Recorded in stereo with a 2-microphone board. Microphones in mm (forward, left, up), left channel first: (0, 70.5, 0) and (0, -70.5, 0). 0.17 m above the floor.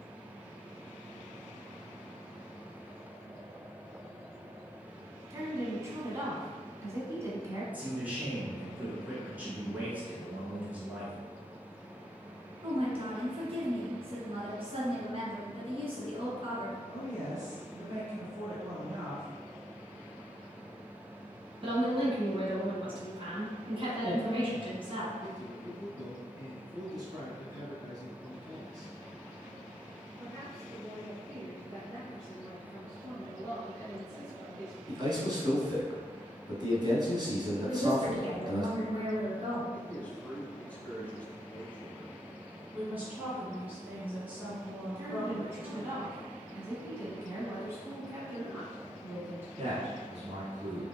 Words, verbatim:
Darren didn't trot it off, as if he didn't care. It seemed a shame that good equipment should be wasted along with his life. Oh, my darling, forgive me, said the mother, suddenly remembering that the use of the old proverb. Oh, yes, the bank can afford it well enough. But only Link knew where the woman was to be found, and kept that information to himself. We'll describe the advertising complaints. Perhaps the lawyer feared that Nicholson might come storming along and insist on his... The ice was still thick, but the advancing season had softened. And wondered where we were going. We must talk of these things at some more broader turn off, as if we didn't care whether school kept or not. That was my clue.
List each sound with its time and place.
5.3 s a woman speaking: 20° right (ahead or behind), 1.1 m
7.7 s a man speaking: 10° right (ahead or behind), 1.7 m
12.6 s a woman speaking: 45° right (ahead or behind), 1.8 m
16.9 s a woman speaking: 30° right (ahead or behind), 1.6 m
21.6 s a woman speaking: 40° right (ahead or behind), 1.9 m
25.2 s a man speaking: 30° right (ahead or behind), 1.7 m
30.2 s a woman speaking: 25° right (ahead or behind), 1.6 m
34.9 s a man speaking: 30° right (ahead or behind), 1.5 m
37.7 s a woman speaking: 45° right (ahead or behind), 1.8 m
39.7 s a man speaking: 10° left (ahead or behind), 1.0 m
42.7 s a woman speaking: 10° right (ahead or behind), 2.0 m
45.0 s a woman speaking: 20° right (ahead or behind), 1.1 m
49.6 s a man speaking: 45° right (ahead or behind), 1.4 m